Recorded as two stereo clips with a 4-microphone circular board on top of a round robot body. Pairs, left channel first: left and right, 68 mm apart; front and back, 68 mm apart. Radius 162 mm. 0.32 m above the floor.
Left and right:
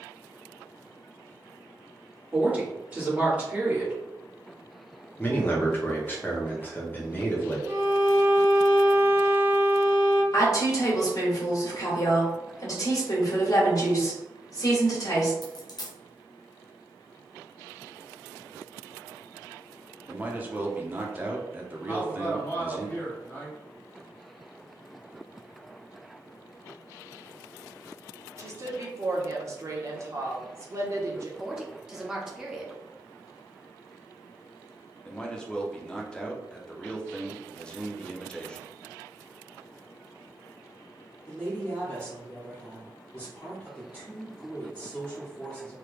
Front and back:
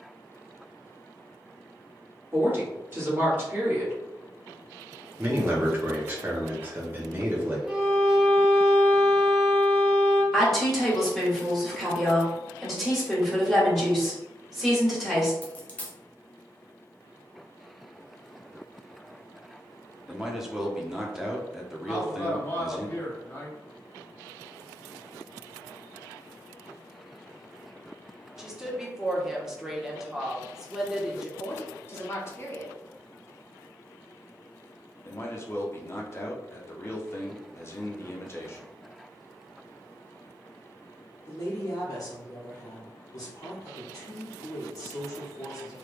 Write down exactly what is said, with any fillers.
forty. Tis a marked period. Many laboratory experiments have been made of late. Add two tablespoonfuls of caviar and a teaspoonful of lemon juice. Season to taste. It might as well be knocked out at the real thing as in here. She stood before him, straight and tall, splendid in forty. Tis a marked period. It might as well be knocked out at the real thing as in the imitation. The Lady Abbess, on the other hand, was part of the two great social forces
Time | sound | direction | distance
2.3 | a woman speaking | 145° right | 1.6 m
5.2 | a man speaking | 135° left | 1.1 m
7.7 | a violin | 105° right | 1.0 m
10.3 | a woman speaking | 90° left | 1.8 m
15.4 | a dropped coin | 70° left | 0.7 m
20.1 | a man speaking | 100° right | 1.0 m
21.9 | a man speaking | 45° left | 1.7 m
28.4 | a woman speaking | 100° right | 1.1 m
31.4 | a woman speaking | 10° right | 1.1 m
35.0 | a man speaking | 20° left | 0.9 m
41.3 | a woman speaking | 20° left | 1.2 m